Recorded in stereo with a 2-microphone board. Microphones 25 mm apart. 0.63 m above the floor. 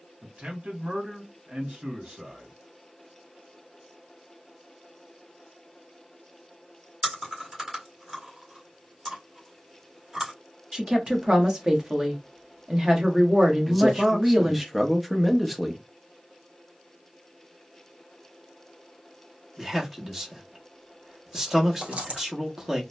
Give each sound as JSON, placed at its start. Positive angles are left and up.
{"t": 0.2, "sound": "a man speaking", "side_deg": -50, "distance_m": 1.5}
{"t": 7.0, "sound": "chewing", "side_deg": -20, "distance_m": 1.4}
{"t": 10.7, "sound": "a woman speaking", "side_deg": -25, "distance_m": 0.9}
{"t": 13.7, "sound": "a man speaking", "side_deg": 0, "distance_m": 0.6}
{"t": 19.6, "sound": "a man speaking", "side_deg": -15, "distance_m": 0.9}
{"t": 21.8, "sound": "a dropped coin", "side_deg": -60, "distance_m": 1.1}